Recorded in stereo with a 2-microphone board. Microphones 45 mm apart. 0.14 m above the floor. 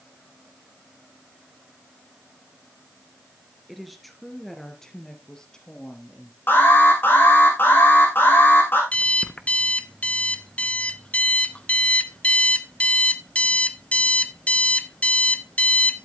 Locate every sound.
3.7 s a woman speaking: 5° right (ahead or behind), 2.5 m; by 6.4 s 20° left (ahead or behind), 4 m
6.5 s an alarm: 55° left (ahead or behind), 6.5 m
8.9 s an alarm clock: 30° left (ahead or behind), 0.7 m